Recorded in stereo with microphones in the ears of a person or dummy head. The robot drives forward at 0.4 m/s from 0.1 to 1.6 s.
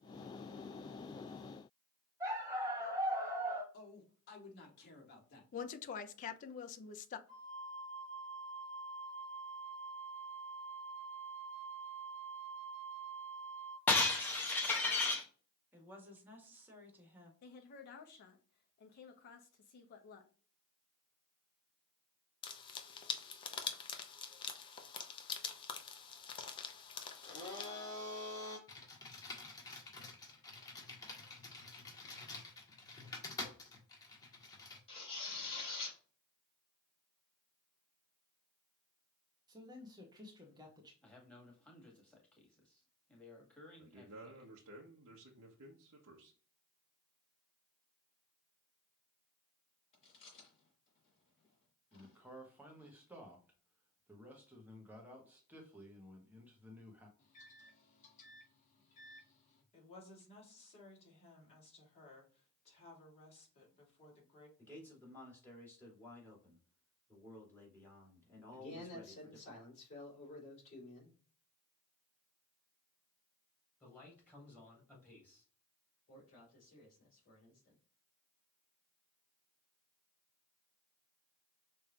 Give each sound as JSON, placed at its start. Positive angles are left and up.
{"t": 2.2, "sound": "a dog barking", "side_deg": -15, "distance_m": 1.4}
{"t": 3.7, "sound": "a man speaking", "side_deg": 55, "distance_m": 2.0}
{"t": 5.5, "sound": "a woman speaking", "side_deg": 45, "distance_m": 0.6}
{"t": 7.3, "sound": "a flute", "side_deg": 5, "distance_m": 2.5}
{"t": 13.9, "sound": "breaking glass", "side_deg": 10, "distance_m": 0.7}
{"t": 15.7, "sound": "a woman speaking", "side_deg": -10, "distance_m": 1.7}
{"t": 17.4, "sound": "a woman speaking", "side_deg": 50, "distance_m": 1.0}
{"t": 22.4, "sound": "frying", "side_deg": 25, "distance_m": 0.8}
{"t": 27.2, "sound": "a blender", "side_deg": 20, "distance_m": 3.0}
{"t": 28.7, "sound": "typing on a keyboard", "side_deg": 20, "distance_m": 1.5}
{"t": 34.9, "sound": "tearing paper", "side_deg": 35, "distance_m": 3.5}
{"t": 39.5, "sound": "a man speaking", "side_deg": -20, "distance_m": 0.9}
{"t": 41.0, "sound": "a man speaking", "side_deg": 5, "distance_m": 1.8}
{"t": 43.7, "sound": "a man speaking", "side_deg": -80, "distance_m": 1.0}
{"t": 49.9, "sound": "chewing", "side_deg": 35, "distance_m": 3.5}
{"t": 51.9, "sound": "a man speaking", "side_deg": -10, "distance_m": 1.0}
{"t": 57.2, "sound": "a microwave", "side_deg": 45, "distance_m": 1.5}
{"t": 59.7, "sound": "a woman speaking", "side_deg": 35, "distance_m": 3.0}
{"t": 64.6, "sound": "a man speaking", "side_deg": 10, "distance_m": 2.5}
{"t": 68.5, "sound": "a man speaking", "side_deg": 40, "distance_m": 3.0}
{"t": 73.8, "sound": "a man speaking", "side_deg": 10, "distance_m": 3.5}
{"t": 76.1, "sound": "a man speaking", "side_deg": 50, "distance_m": 3.0}